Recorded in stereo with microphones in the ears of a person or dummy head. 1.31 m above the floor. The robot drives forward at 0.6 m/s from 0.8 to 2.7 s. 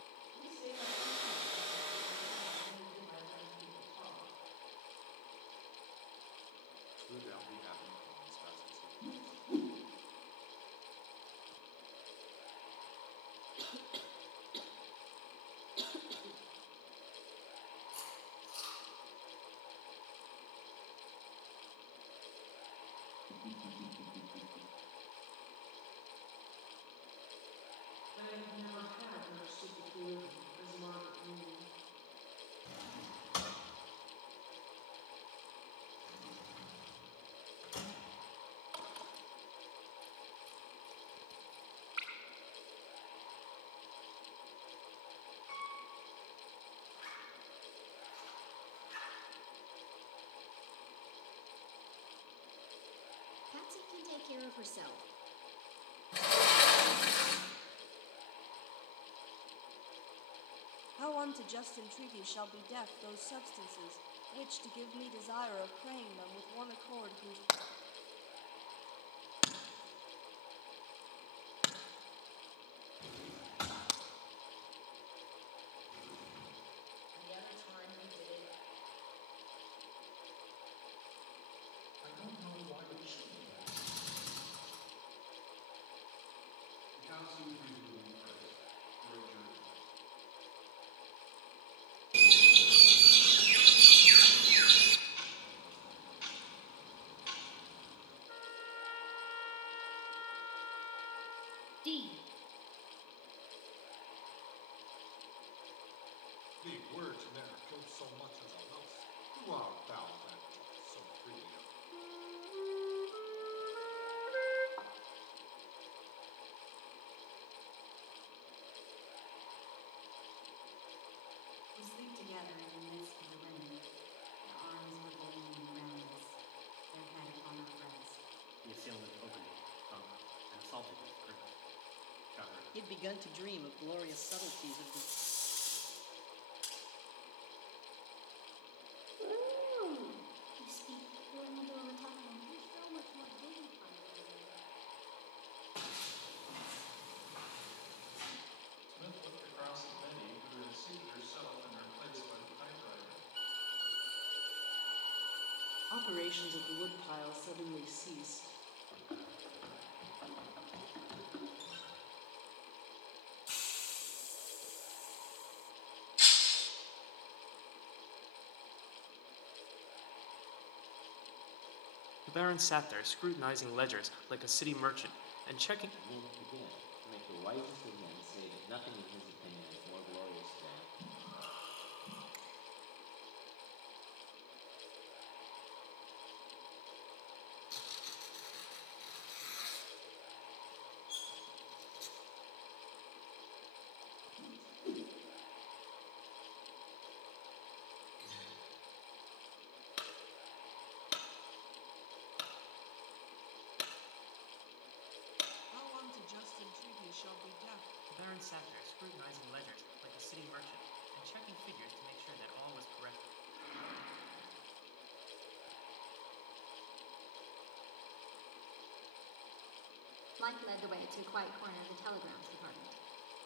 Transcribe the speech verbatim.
Patsy can take care of herself. How unto just entreaty shall be deaf those substances, which to give me desire of praying them with one accord, whose the other time we did it. I don't know why we should do that. The council is reasonably praised for a journey. D. The words ne'er killed so much as a mouse. Who art thou that talk so freely of? We sleep together in the midst of the women. Their arms were gleaming around us, their head upon our breast. The assailant opened it, thumb, and assaulted with purpose. He'd begun to dream of glorious subtleties of the... Ooh! You speak in the middle of the time. You're so much more dignified than me. Smith looked across at Betty, who had seated herself in her place by the typewriter. Operations at the woodpile suddenly ceased. The Baron sat there, scrutinizing ledgers like a city merchant, and checking... And then began to make the wisest of men say that nothing in his opinion is more glorious than... The Baron sat there, scrutinizing ledgers like a city merchant, and checking figures to make sure that all was correct. Mike led the way to a quiet corner of the telegrams department.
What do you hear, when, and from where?
0.3 s a woman speaking: 20° left (ahead or behind), 8 m; by 4.2 s 15° left (ahead or behind), 9 m
7.0 s a man speaking: 70° left (ahead or behind), 1.3 m
9.0 s a whoosh: 30° left (ahead or behind), 2.5 m
13.6 s a cough: 25° right (ahead or behind), 0.9 m
17.9 s chewing: 45° left (ahead or behind), 6 m
23.3 s laughter: 15° left (ahead or behind), 1.6 m
28.1 s a woman speaking: 35° left (ahead or behind), 4 m
32.6 s a drawer: 60° left (ahead or behind), 2 m
38.7 s a crack: 20° right (ahead or behind), 1.4 m
45.5 s a piano: 15° left (ahead or behind), 4.5 m
46.9 s a zipper: 45° left (ahead or behind), 6.5 m
53.5 s a woman speaking: 45° right (ahead or behind), 0.6 m
56.1 s a sliding door: 50° left (ahead or behind), 1.2 m
61.0 s a woman speaking: 30° left (ahead or behind), 0.6 m
67.5 s hammering: 50° left (ahead or behind), 0.6 m
73.0 s a drawer: 15° left (ahead or behind), 2 m
77.1 s a woman speaking: 75° left (ahead or behind), 2.5 m
82.0 s a man speaking: 45° left (ahead or behind), 6.5 m
83.7 s a drill: 60° left (ahead or behind), 5.5 m
87.0 s a man speaking: 25° left (ahead or behind), 7 m
92.1 s a bird: 20° right (ahead or behind), 0.5 m
95.1 s ticking: 5° right (ahead or behind), 2.5 m
98.3 s a trumpet: 75° left (ahead or behind), 1.6 m
101.8 s a woman speaking: centre (ahead or behind), 1.1 m
106.6 s a man speaking: 75° left (ahead or behind), 2.0 m
111.9 s a flute: 10° left (ahead or behind), 1.1 m
114.8 s a thud: centre (ahead or behind), 1.8 m
121.8 s a woman speaking: 75° left (ahead or behind), 2.5 m
128.6 s a man speaking: 10° right (ahead or behind), 2 m
132.7 s a man speaking: 40° left (ahead or behind), 0.7 m
134.1 s tape being pulled: 65° left (ahead or behind), 6 m
139.2 s a cat meowing: 40° right (ahead or behind), 0.8 m
140.6 s a woman speaking: 5° right (ahead or behind), 1.8 m
142.5 s a woman speaking: 60° left (ahead or behind), 1.5 m
145.8 s footsteps: 50° left (ahead or behind), 6.5 m; by 148.3 s 60° left (ahead or behind), 5.5 m
148.9 s a man speaking: 60° left (ahead or behind), 6.5 m
153.3 s a violin: 35° right (ahead or behind), 1.3 m
155.9 s a woman speaking: 30° left (ahead or behind), 1.8 m
158.9 s running footsteps: 25° left (ahead or behind), 4 m; by 161.5 s 5° left (ahead or behind), 5.5 m
161.6 s a guitar: 85° left, 3 m
163.5 s a hiss: 50° left (ahead or behind), 0.6 m
166.2 s breaking glass: 35° left (ahead or behind), 0.8 m
172.3 s a man speaking: 75° left (ahead or behind), 0.7 m
176.0 s a man speaking: 60° left (ahead or behind), 1.1 m
181.0 s breathing: 85° left, 4 m
182.3 s a finger snap: 20° right (ahead or behind), 0.5 m
187.7 s tearing paper: 75° left (ahead or behind), 2 m
191.1 s cutlery clinking: 65° left (ahead or behind), 4.5 m
194.4 s a whoosh: 45° left (ahead or behind), 2 m
198.2 s a guitar: 65° left (ahead or behind), 6 m
200.0 s a clunk: 65° left (ahead or behind), 1.5 m
205.7 s a woman speaking: 65° left (ahead or behind), 1.1 m
208.1 s a man speaking: 80° right, 0.8 m
213.5 s a whoosh: 45° left (ahead or behind), 5 m
220.4 s a woman speaking: 75° right (ahead or behind), 0.7 m